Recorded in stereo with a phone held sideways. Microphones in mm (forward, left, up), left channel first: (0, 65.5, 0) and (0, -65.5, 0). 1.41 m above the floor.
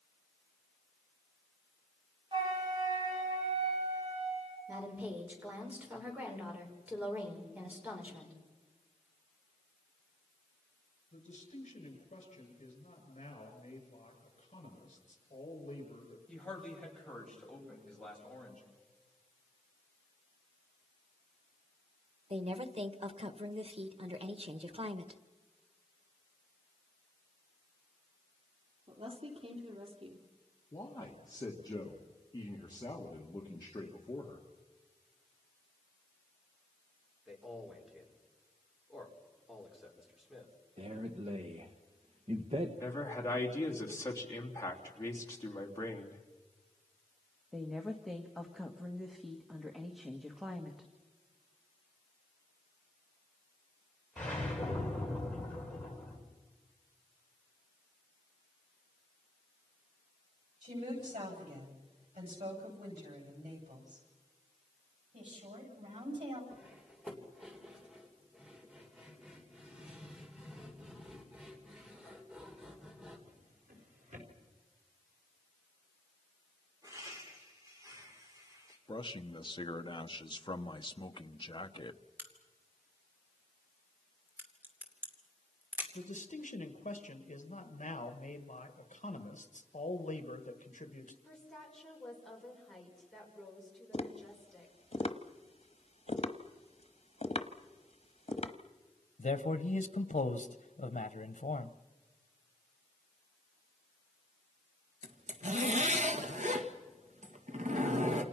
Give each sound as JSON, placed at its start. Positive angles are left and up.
{"t": 2.3, "sound": "a flute", "side_deg": -40, "distance_m": 6.0}
{"t": 4.7, "sound": "a woman speaking", "side_deg": -10, "distance_m": 6.0}
{"t": 11.1, "sound": "a man speaking", "side_deg": 55, "distance_m": 7.5}
{"t": 16.3, "sound": "a man speaking", "side_deg": 5, "distance_m": 7.5}
{"t": 22.3, "sound": "a woman speaking", "side_deg": -50, "distance_m": 1.3}
{"t": 28.9, "sound": "a woman speaking", "side_deg": -50, "distance_m": 4.5}
{"t": 30.7, "sound": "a man speaking", "side_deg": 30, "distance_m": 2.0}
{"t": 37.3, "sound": "a man speaking", "side_deg": -5, "distance_m": 5.0}
{"t": 40.8, "sound": "a man speaking", "side_deg": -50, "distance_m": 1.5}
{"t": 42.8, "sound": "a man speaking", "side_deg": 25, "distance_m": 3.5}
{"t": 47.5, "sound": "a woman speaking", "side_deg": -5, "distance_m": 1.7}
{"t": 54.2, "sound": "a whoosh", "side_deg": 10, "distance_m": 5.0}
{"t": 60.6, "sound": "a woman speaking", "side_deg": -70, "distance_m": 9.0}
{"t": 65.1, "sound": "a woman speaking", "side_deg": -65, "distance_m": 8.5}
{"t": 66.5, "sound": "cutlery clinking", "side_deg": -10, "distance_m": 3.0}
{"t": 73.3, "sound": "a drawer", "side_deg": -75, "distance_m": 4.0}
{"t": 76.8, "sound": "laughter", "side_deg": -25, "distance_m": 5.0}
{"t": 78.9, "sound": "a man speaking", "side_deg": 35, "distance_m": 1.0}
{"t": 82.2, "sound": "a crack", "side_deg": -15, "distance_m": 3.0}
{"t": 86.0, "sound": "a man speaking", "side_deg": 65, "distance_m": 1.4}
{"t": 91.2, "sound": "a woman speaking", "side_deg": 5, "distance_m": 5.5}
{"t": 93.9, "sound": "tapping", "side_deg": 50, "distance_m": 1.1}
{"t": 99.2, "sound": "a man speaking", "side_deg": 80, "distance_m": 0.8}
{"t": 105.0, "sound": "a zipper", "side_deg": -65, "distance_m": 1.9}